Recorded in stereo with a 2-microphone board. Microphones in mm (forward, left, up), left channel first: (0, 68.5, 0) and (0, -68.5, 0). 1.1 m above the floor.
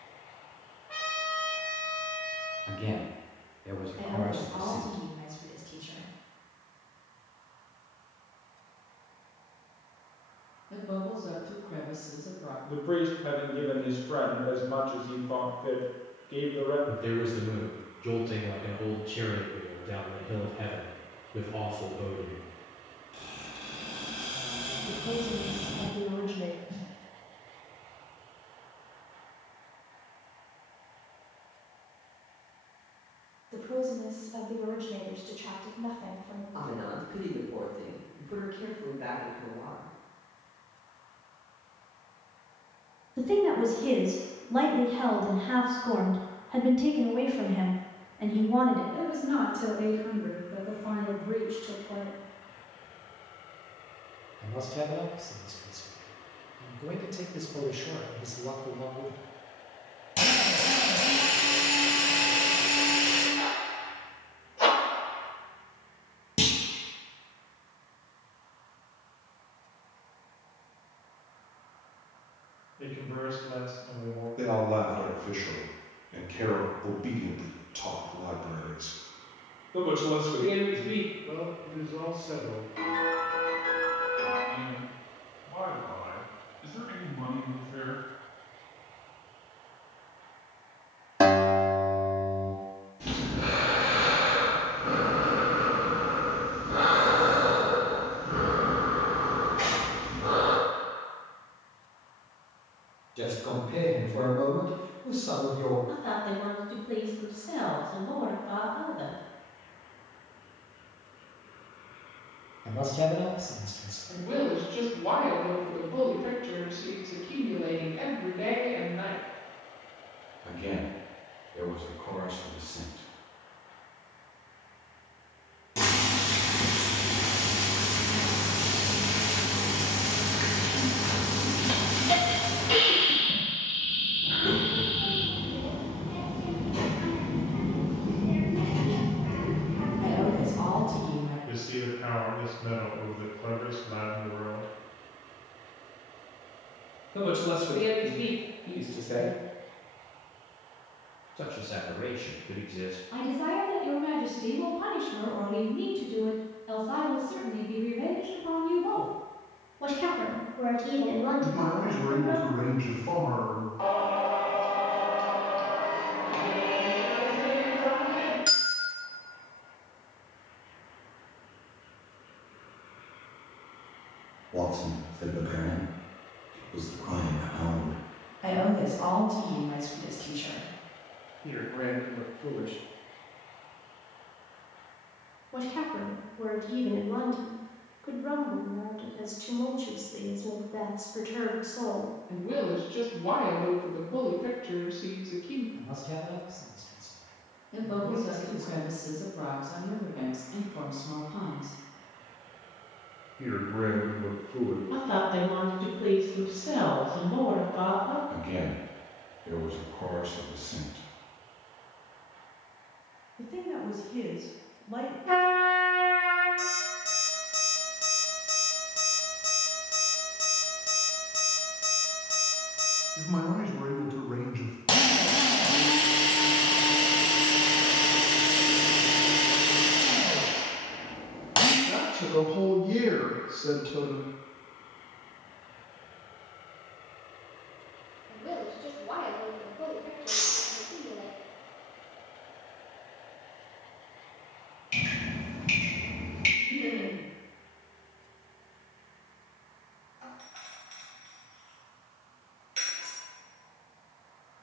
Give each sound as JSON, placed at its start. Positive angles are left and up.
{"t": 0.9, "sound": "a trumpet", "side_deg": 10, "distance_m": 0.7}
{"t": 2.7, "sound": "a man speaking", "side_deg": 5, "distance_m": 0.8}
{"t": 4.0, "sound": "a woman speaking", "side_deg": -75, "distance_m": 1.1}
{"t": 10.7, "sound": "a woman speaking", "side_deg": 55, "distance_m": 0.9}
{"t": 12.7, "sound": "a man speaking", "side_deg": 45, "distance_m": 0.8}
{"t": 16.9, "sound": "a man speaking", "side_deg": 0, "distance_m": 1.0}
{"t": 23.1, "sound": "a squeak", "side_deg": -60, "distance_m": 1.2}
{"t": 24.9, "sound": "a woman speaking", "side_deg": 50, "distance_m": 0.8}
{"t": 26.7, "sound": "a snare drum", "side_deg": -35, "distance_m": 1.0}
{"t": 33.5, "sound": "a woman speaking", "side_deg": -60, "distance_m": 1.1}
{"t": 36.5, "sound": "a man speaking", "side_deg": -70, "distance_m": 1.3}
{"t": 43.2, "sound": "a woman speaking", "side_deg": -5, "distance_m": 0.9}
{"t": 48.9, "sound": "a woman speaking", "side_deg": -45, "distance_m": 1.4}
{"t": 54.4, "sound": "a man speaking", "side_deg": 0, "distance_m": 0.8}
{"t": 60.2, "sound": "a drill", "side_deg": 65, "distance_m": 1.8}
{"t": 63.4, "sound": "a zipper", "side_deg": 45, "distance_m": 1.5}
{"t": 66.4, "sound": "a clunk", "side_deg": 50, "distance_m": 0.6}
{"t": 72.8, "sound": "a man speaking", "side_deg": 65, "distance_m": 1.5}
{"t": 74.4, "sound": "a man speaking", "side_deg": -75, "distance_m": 0.8}
{"t": 79.7, "sound": "a woman speaking", "side_deg": -65, "distance_m": 1.2}
{"t": 81.2, "sound": "a man speaking", "side_deg": -10, "distance_m": 1.0}
{"t": 82.8, "sound": "a piano", "side_deg": 70, "distance_m": 1.7}
{"t": 84.5, "sound": "a man speaking", "side_deg": 75, "distance_m": 1.8}
{"t": 91.2, "sound": "a guitar", "side_deg": -25, "distance_m": 1.4}
{"t": 93.0, "sound": "breathing", "side_deg": -55, "distance_m": 0.9}
{"t": 99.6, "sound": "tearing paper", "side_deg": -65, "distance_m": 1.4}
{"t": 103.2, "sound": "a man speaking", "side_deg": 45, "distance_m": 1.2}
{"t": 105.9, "sound": "a woman speaking", "side_deg": 75, "distance_m": 1.7}
{"t": 112.7, "sound": "a man speaking", "side_deg": 45, "distance_m": 0.8}
{"t": 114.1, "sound": "a woman speaking", "side_deg": 60, "distance_m": 1.7}
{"t": 120.4, "sound": "a man speaking", "side_deg": 45, "distance_m": 1.5}
{"t": 125.8, "sound": "boiling", "side_deg": 20, "distance_m": 1.0}
{"t": 131.7, "sound": "a hiss", "side_deg": 55, "distance_m": 1.1}
{"t": 134.2, "sound": "a child speaking", "side_deg": 45, "distance_m": 0.9}
{"t": 140.0, "sound": "a woman speaking", "side_deg": 45, "distance_m": 1.7}
{"t": 141.5, "sound": "a man speaking", "side_deg": 35, "distance_m": 0.9}
{"t": 147.2, "sound": "a woman speaking", "side_deg": 65, "distance_m": 1.0}
{"t": 151.4, "sound": "a man speaking", "side_deg": 55, "distance_m": 0.5}
{"t": 153.1, "sound": "a woman speaking", "side_deg": 70, "distance_m": 1.8}
{"t": 159.8, "sound": "a woman speaking", "side_deg": 65, "distance_m": 1.2}
{"t": 161.4, "sound": "a man speaking", "side_deg": 70, "distance_m": 1.6}
{"t": 163.8, "sound": "singing", "side_deg": 35, "distance_m": 0.6}
{"t": 168.5, "sound": "a bell", "side_deg": -35, "distance_m": 0.6}
{"t": 174.5, "sound": "a man speaking", "side_deg": -50, "distance_m": 1.5}
{"t": 178.4, "sound": "a woman speaking", "side_deg": 60, "distance_m": 1.5}
{"t": 181.4, "sound": "a man speaking", "side_deg": 40, "distance_m": 0.6}
{"t": 185.5, "sound": "a woman speaking", "side_deg": 20, "distance_m": 0.9}
{"t": 192.3, "sound": "a woman speaking", "side_deg": 75, "distance_m": 1.5}
{"t": 195.8, "sound": "a man speaking", "side_deg": 60, "distance_m": 1.8}
{"t": 197.7, "sound": "a woman speaking", "side_deg": 55, "distance_m": 1.0}
{"t": 203.4, "sound": "a man speaking", "side_deg": 0, "distance_m": 0.7}
{"t": 204.9, "sound": "a woman speaking", "side_deg": 60, "distance_m": 0.8}
{"t": 208.3, "sound": "a man speaking", "side_deg": -55, "distance_m": 1.1}
{"t": 213.4, "sound": "a woman speaking", "side_deg": -5, "distance_m": 1.1}
{"t": 215.3, "sound": "a trumpet", "side_deg": -70, "distance_m": 1.3}
{"t": 216.6, "sound": "an alarm clock", "side_deg": 40, "distance_m": 0.6}
{"t": 223.2, "sound": "a man speaking", "side_deg": 0, "distance_m": 0.7}
{"t": 224.9, "sound": "a drill", "side_deg": 35, "distance_m": 0.5}
{"t": 231.8, "sound": "a woman speaking", "side_deg": 80, "distance_m": 1.2}
{"t": 238.3, "sound": "a woman speaking", "side_deg": 35, "distance_m": 0.8}
{"t": 240.3, "sound": "breathing", "side_deg": 5, "distance_m": 0.5}
{"t": 244.9, "sound": "dripping", "side_deg": 65, "distance_m": 1.5}
{"t": 246.7, "sound": "laughter", "side_deg": 0, "distance_m": 0.9}
{"t": 250.2, "sound": "a doorbell", "side_deg": -55, "distance_m": 0.8}